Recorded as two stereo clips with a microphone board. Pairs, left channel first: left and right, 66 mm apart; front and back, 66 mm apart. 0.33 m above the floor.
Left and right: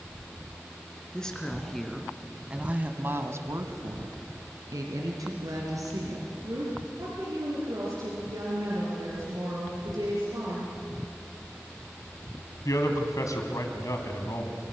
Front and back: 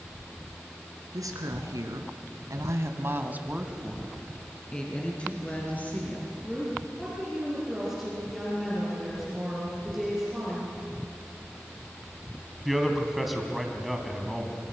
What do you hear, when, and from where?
1.1 s a woman speaking: 165° left, 4 m; by 6.3 s 60° right, 5.5 m
6.4 s a woman speaking: 95° right, 7.5 m
12.7 s a man speaking: 90° left, 3 m